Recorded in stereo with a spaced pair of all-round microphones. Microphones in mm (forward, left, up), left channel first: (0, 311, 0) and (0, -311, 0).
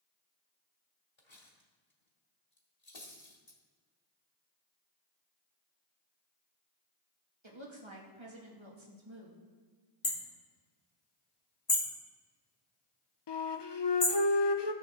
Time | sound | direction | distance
1.2 | cutlery clinking | 45° left (ahead or behind) | 1.6 m
7.4 | a woman speaking | 45° right (ahead or behind) | 2 m
10.0 | hammering | 50° left (ahead or behind) | 1.6 m
13.3 | a flute | 45° left (ahead or behind) | 0.6 m